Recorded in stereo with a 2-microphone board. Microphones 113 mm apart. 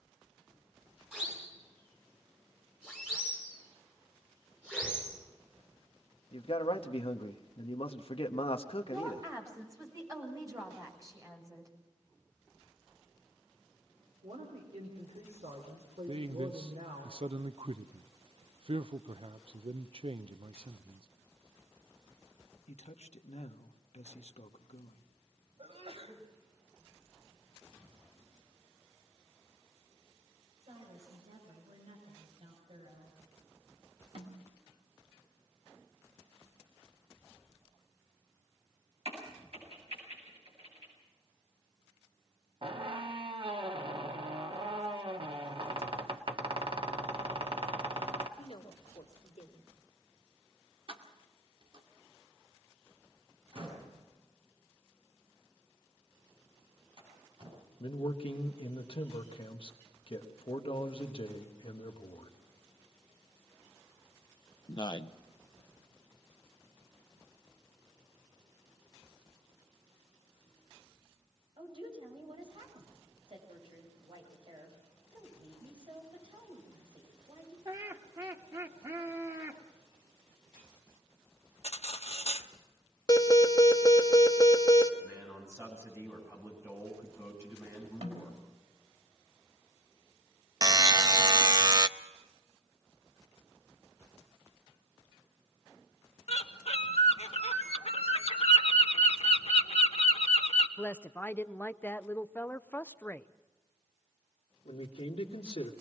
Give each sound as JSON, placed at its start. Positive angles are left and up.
{"t": 1.1, "sound": "a siren", "side_deg": -10, "distance_m": 9.5}
{"t": 6.3, "sound": "a man speaking", "side_deg": 55, "distance_m": 1.2}
{"t": 8.9, "sound": "a woman speaking", "side_deg": -30, "distance_m": 7.0}
{"t": 14.2, "sound": "a woman speaking", "side_deg": -80, "distance_m": 3.5}
{"t": 16.1, "sound": "a man speaking", "side_deg": -55, "distance_m": 0.6}
{"t": 22.7, "sound": "a man speaking", "side_deg": 80, "distance_m": 1.2}
{"t": 25.6, "sound": "a sneeze", "side_deg": -70, "distance_m": 5.0}
{"t": 30.6, "sound": "a woman speaking", "side_deg": -75, "distance_m": 6.5}
{"t": 34.1, "sound": "a snare drum", "side_deg": -60, "distance_m": 3.0}
{"t": 39.0, "sound": "a crack", "side_deg": -65, "distance_m": 8.5}
{"t": 42.6, "sound": "a squeak", "side_deg": -50, "distance_m": 1.2}
{"t": 48.4, "sound": "a woman speaking", "side_deg": 80, "distance_m": 2.0}
{"t": 50.9, "sound": "keys jangling", "side_deg": -50, "distance_m": 2.5}
{"t": 53.5, "sound": "a door slam", "side_deg": -55, "distance_m": 8.5}
{"t": 57.8, "sound": "a man speaking", "side_deg": 55, "distance_m": 1.5}
{"t": 64.7, "sound": "a man speaking", "side_deg": 45, "distance_m": 0.6}
{"t": 71.6, "sound": "a woman speaking", "side_deg": -50, "distance_m": 6.5}
{"t": 77.7, "sound": "laughter", "side_deg": -35, "distance_m": 1.5}
{"t": 81.6, "sound": "cutlery clinking", "side_deg": 65, "distance_m": 0.9}
{"t": 83.1, "sound": "an alarm", "side_deg": 40, "distance_m": 1.6}
{"t": 85.0, "sound": "a man speaking", "side_deg": -25, "distance_m": 9.5}
{"t": 88.0, "sound": "a snare drum", "side_deg": -75, "distance_m": 4.5}
{"t": 90.6, "sound": "a buzzer", "side_deg": -40, "distance_m": 0.6}
{"t": 96.3, "sound": "a bird", "side_deg": 70, "distance_m": 1.4}
{"t": 100.8, "sound": "a woman speaking", "side_deg": 20, "distance_m": 0.5}
{"t": 104.7, "sound": "a man speaking", "side_deg": 85, "distance_m": 2.0}